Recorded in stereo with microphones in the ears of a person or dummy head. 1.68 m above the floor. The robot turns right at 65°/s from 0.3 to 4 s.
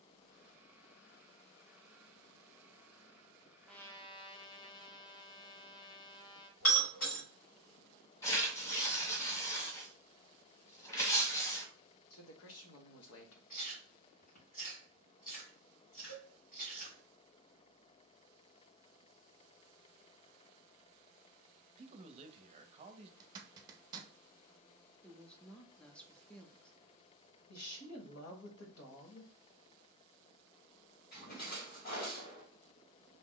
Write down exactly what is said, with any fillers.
So the Christian woman was later. People who live here call these... It was not thus with Felix. Is she in love with the dog?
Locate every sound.
3.7 s a trumpet: centre (ahead or behind), 0.5 m; by 6.5 s 20° left (ahead or behind), 0.5 m
6.6 s breaking glass: 60° left (ahead or behind), 1.8 m
8.2 s tearing paper: 10° left (ahead or behind), 1.1 m
12.1 s a man speaking: 70° left (ahead or behind), 0.8 m
13.5 s chewing: 45° left (ahead or behind), 1.2 m
16.1 s a cowbell: 40° left (ahead or behind), 1.2 m
21.8 s a man speaking: 35° right (ahead or behind), 0.6 m
23.2 s a zipper: 25° right (ahead or behind), 0.5 m
25.0 s a woman speaking: 5° left (ahead or behind), 0.5 m
27.5 s a woman speaking: 80° left, 1.3 m
31.1 s a splash: 45° left (ahead or behind), 1.3 m